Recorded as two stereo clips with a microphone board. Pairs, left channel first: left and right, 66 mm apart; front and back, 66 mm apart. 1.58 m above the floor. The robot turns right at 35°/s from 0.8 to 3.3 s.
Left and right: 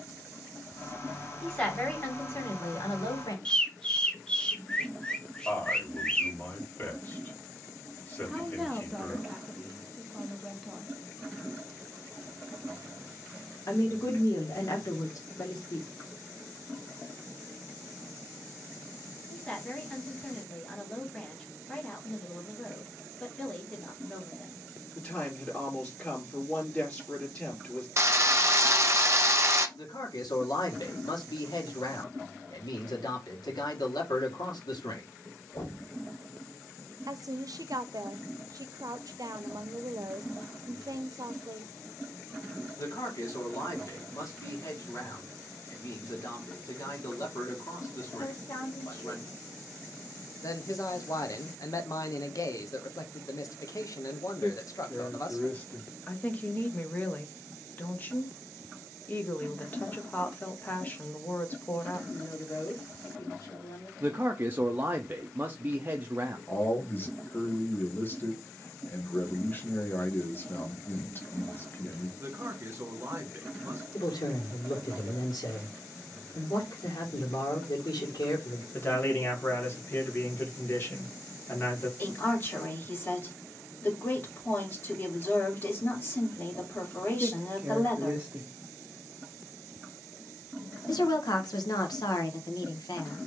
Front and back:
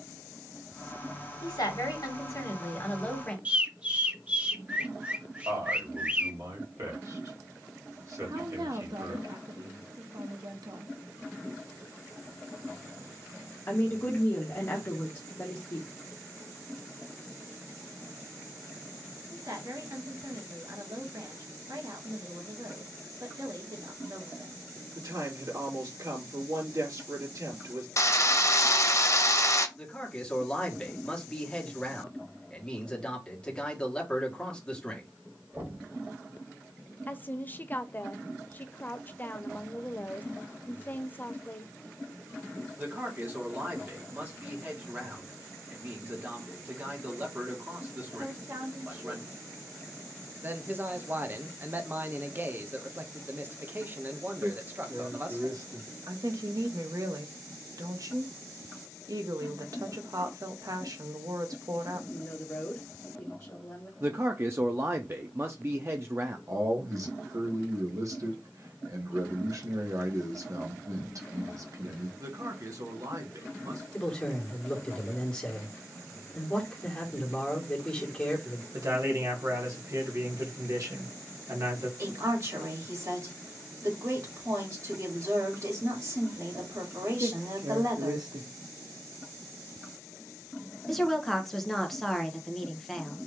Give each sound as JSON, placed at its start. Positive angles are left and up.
{"t": 1.4, "sound": "a woman speaking", "azimuth_deg": 10, "distance_m": 2.0}
{"t": 3.5, "sound": "a bird", "azimuth_deg": 145, "distance_m": 0.8}
{"t": 5.5, "sound": "a man speaking", "azimuth_deg": 150, "distance_m": 3.0}
{"t": 8.3, "sound": "a woman speaking", "azimuth_deg": 180, "distance_m": 0.8}
{"t": 13.7, "sound": "a woman speaking", "azimuth_deg": 55, "distance_m": 1.2}
{"t": 19.3, "sound": "a woman speaking", "azimuth_deg": 170, "distance_m": 2.5}
{"t": 24.9, "sound": "a man speaking", "azimuth_deg": 165, "distance_m": 2.5}
{"t": 28.0, "sound": "a drill", "azimuth_deg": -40, "distance_m": 0.8}
{"t": 29.8, "sound": "a man speaking", "azimuth_deg": 75, "distance_m": 1.7}
{"t": 35.5, "sound": "knocking", "azimuth_deg": 120, "distance_m": 2.0}
{"t": 37.1, "sound": "a woman speaking", "azimuth_deg": -60, "distance_m": 0.6}
{"t": 42.8, "sound": "a man speaking", "azimuth_deg": 125, "distance_m": 1.7}
{"t": 48.2, "sound": "a woman speaking", "azimuth_deg": 130, "distance_m": 1.0}
{"t": 50.4, "sound": "a man speaking", "azimuth_deg": 125, "distance_m": 0.9}
{"t": 54.4, "sound": "a man speaking", "azimuth_deg": 155, "distance_m": 2.0}
{"t": 56.1, "sound": "a woman speaking", "azimuth_deg": 150, "distance_m": 1.1}
{"t": 62.1, "sound": "a woman speaking", "azimuth_deg": 50, "distance_m": 1.2}
{"t": 64.0, "sound": "a man speaking", "azimuth_deg": -140, "distance_m": 0.5}
{"t": 66.5, "sound": "a man speaking", "azimuth_deg": 145, "distance_m": 1.5}
{"t": 72.2, "sound": "a man speaking", "azimuth_deg": -140, "distance_m": 1.5}
{"t": 73.9, "sound": "a man speaking", "azimuth_deg": 75, "distance_m": 1.8}
{"t": 78.7, "sound": "a man speaking", "azimuth_deg": 145, "distance_m": 1.5}
{"t": 82.0, "sound": "a woman speaking", "azimuth_deg": 145, "distance_m": 2.5}
{"t": 87.2, "sound": "a man speaking", "azimuth_deg": -155, "distance_m": 0.7}
{"t": 90.9, "sound": "a woman speaking", "azimuth_deg": 90, "distance_m": 1.0}